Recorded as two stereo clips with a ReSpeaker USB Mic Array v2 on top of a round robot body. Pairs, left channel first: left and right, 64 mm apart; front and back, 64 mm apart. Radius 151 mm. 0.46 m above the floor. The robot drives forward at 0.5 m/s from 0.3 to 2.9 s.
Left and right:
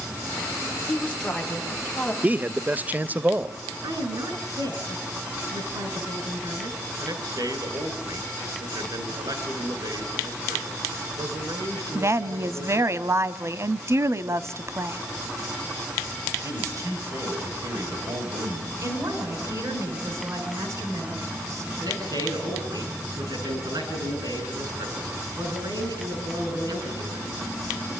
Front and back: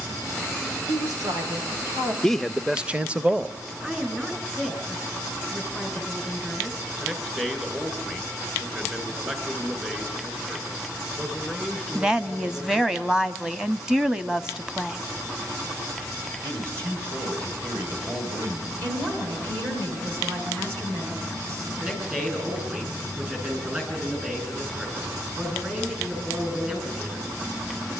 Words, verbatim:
He was driving. He had the best chance of all. I am not dead, replied the golden bird. The next day, the whole fleet, which had been collected in the bay for this purpose, was arranged. Then he is very lively and dearly loves to play. He was too poor to carry the whole burden. In one way, Peter knew his like Master Meadow Mouse. The next day, the whole fleet, which had been collected in the bay for this purpose, was arranged in the form of an empty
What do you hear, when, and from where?
0.9 s a woman speaking: 160° left, 4 m
2.2 s a man speaking: 75° right, 0.9 m; by 3.6 s 125° right, 0.9 m
3.8 s a woman speaking: 115° right, 4.5 m
7.0 s a man speaking: 110° right, 4 m
11.9 s a woman speaking: 105° right, 1.1 m
16.4 s a man speaking: 135° right, 5.5 m
18.8 s a woman speaking: 140° right, 5 m
21.8 s a man speaking: 115° right, 7.5 m